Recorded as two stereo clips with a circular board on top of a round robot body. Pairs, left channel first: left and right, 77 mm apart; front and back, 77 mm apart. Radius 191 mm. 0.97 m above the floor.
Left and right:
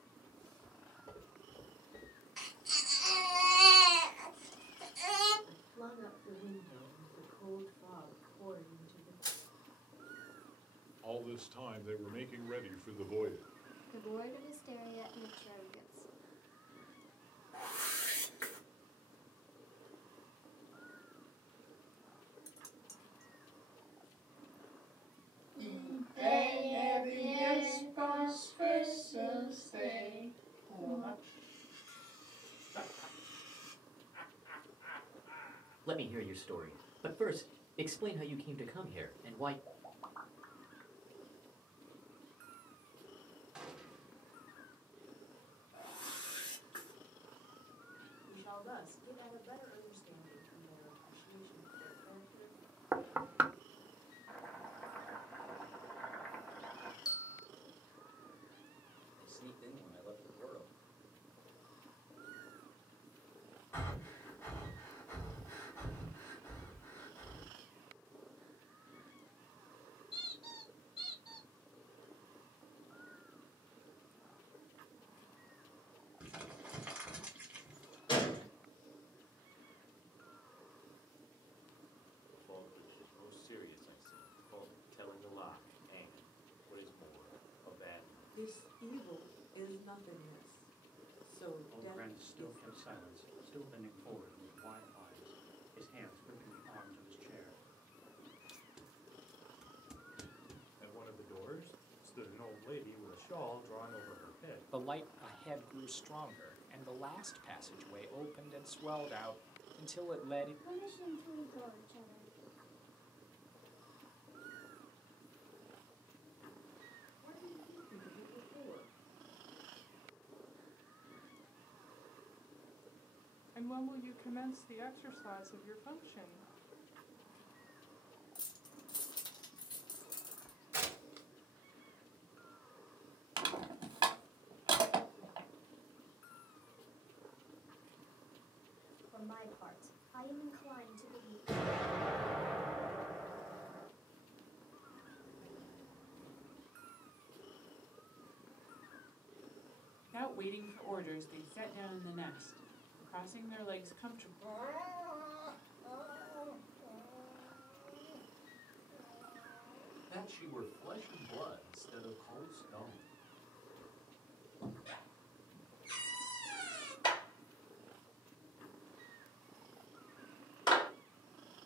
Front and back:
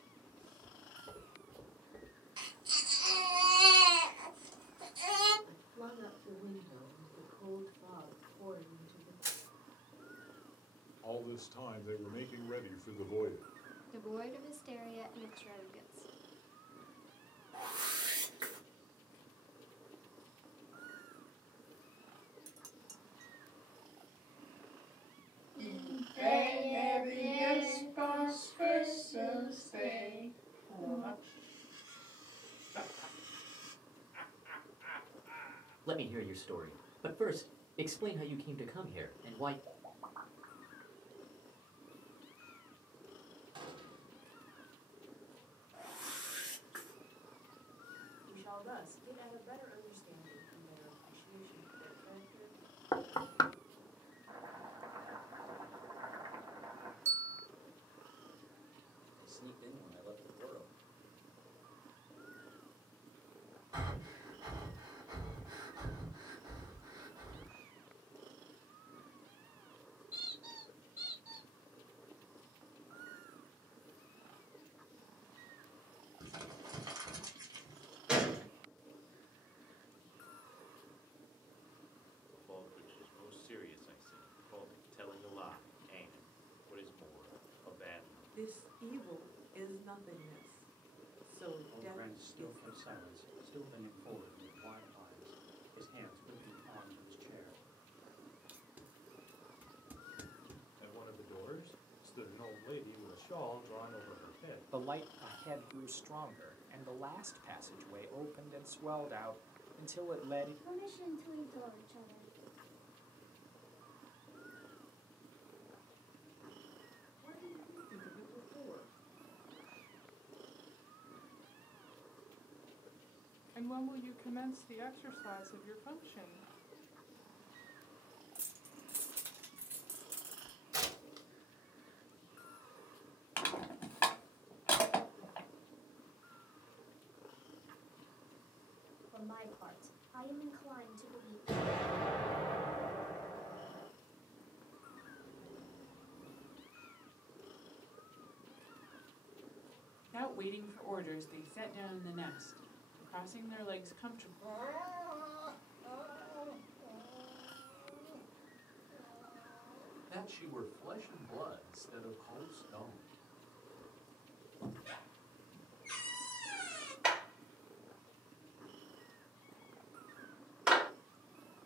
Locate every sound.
0.2 s footsteps: 155° left, 1.5 m; by 2.2 s 115° left, 1.8 m
2.4 s a baby crying: straight behind, 1.2 m
5.5 s a woman speaking: 140° left, 1.4 m
9.2 s crushing: 125° left, 2 m
11.0 s a man speaking: 15° right, 0.6 m
13.9 s a woman speaking: 90° left, 0.9 m
17.5 s a whoosh: 150° left, 1.1 m
22.5 s dishes clattering: 140° left, 1.1 m
25.6 s singing: 115° right, 0.6 m
31.2 s cutlery clinking: 140° left, 1.2 m
32.7 s laughter: 60° left, 1.5 m
35.9 s a man speaking: 150° right, 0.7 m
39.6 s a pop: 145° left, 1.0 m
43.5 s a gunshot: 170° right, 0.6 m
45.7 s a whoosh: 100° left, 0.7 m
48.3 s a woman speaking: 120° left, 1.9 m
52.9 s knocking: 25° right, 0.5 m
54.3 s chopping: 170° left, 1.0 m
57.0 s a bell: 125° left, 0.5 m
59.2 s a man speaking: 160° left, 1.4 m
63.7 s breathing: 145° left, 1.4 m
70.1 s a squeak: 120° left, 1.2 m
76.2 s crumpling: 165° right, 1.5 m
78.1 s a gunshot: 100° left, 0.9 m
82.3 s a man speaking: 70° left, 0.9 m
88.3 s a woman speaking: 110° left, 0.9 m
91.7 s a man speaking: 165° right, 1.0 m
98.5 s tape being pulled: 160° right, 0.8 m
100.8 s a man speaking: 35° left, 0.5 m
104.7 s a man speaking: 170° left, 0.7 m
110.6 s a woman speaking: 90° left, 1.2 m
117.2 s a woman speaking: 60° left, 1.3 m
123.5 s a woman speaking: 45° left, 0.7 m
128.3 s keys jangling: 120° left, 0.6 m
130.7 s tearing paper: 150° right, 0.8 m
133.4 s crushing: 65° right, 0.6 m
139.1 s a woman speaking: 140° left, 1.8 m
141.5 s an explosion: 5° left, 0.6 m
144.9 s a microwave: 30° left, 0.8 m
150.1 s a woman speaking: 40° left, 1.0 m
154.4 s crying: 130° left, 0.7 m
160.1 s a man speaking: 125° left, 2 m
163.8 s a squeak: 70° left, 0.8 m
167.0 s a clap: 105° left, 1.7 m